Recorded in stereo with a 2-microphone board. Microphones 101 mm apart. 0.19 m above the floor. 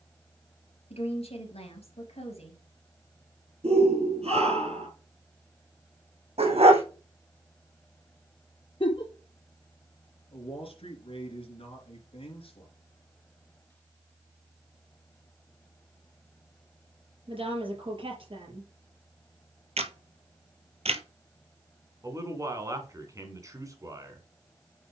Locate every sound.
0.9 s a woman speaking: 70° left (ahead or behind), 3.5 m
3.6 s a shout: 70° right (ahead or behind), 3.5 m
6.4 s a dog barking: 70° right (ahead or behind), 2 m
8.8 s a giggle: 50° left (ahead or behind), 3 m
10.3 s a man speaking: 60° left (ahead or behind), 3 m
17.3 s a woman speaking: 55° right (ahead or behind), 4 m
19.8 s a camera shutter: 75° right (ahead or behind), 1.1 m
22.0 s a man speaking: 30° right (ahead or behind), 2 m